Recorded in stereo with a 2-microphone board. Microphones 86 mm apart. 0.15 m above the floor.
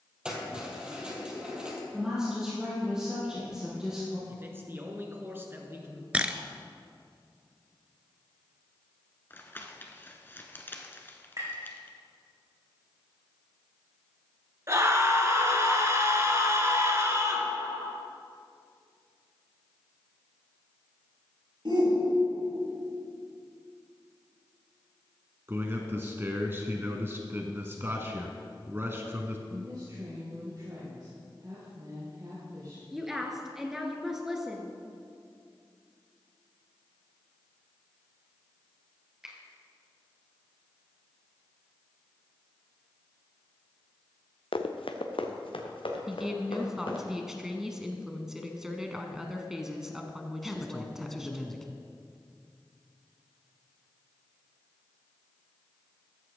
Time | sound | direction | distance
0.2 | keys jangling | 10° right (ahead or behind) | 2.5 m
1.9 | a woman speaking | 5° right (ahead or behind) | 4 m
4.3 | a man speaking | 25° right (ahead or behind) | 1.9 m
6.1 | a camera shutter | 15° right (ahead or behind) | 0.6 m
9.3 | crumpling | 25° left (ahead or behind) | 1.3 m
11.4 | tapping | 40° right (ahead or behind) | 5 m
14.7 | a scream | 35° right (ahead or behind) | 2.5 m
21.6 | a shout | 65° right (ahead or behind) | 3.5 m
25.5 | a man speaking | 25° right (ahead or behind) | 1.1 m
29.5 | a woman speaking | 50° right (ahead or behind) | 4.5 m
32.9 | a woman speaking | 5° right (ahead or behind) | 2.0 m
39.2 | a finger snap | 5° right (ahead or behind) | 2.5 m
44.5 | running footsteps | 85° left | 1.1 m
46.1 | a woman speaking | 5° right (ahead or behind) | 1.1 m
50.4 | a man speaking | 5° left (ahead or behind) | 1.1 m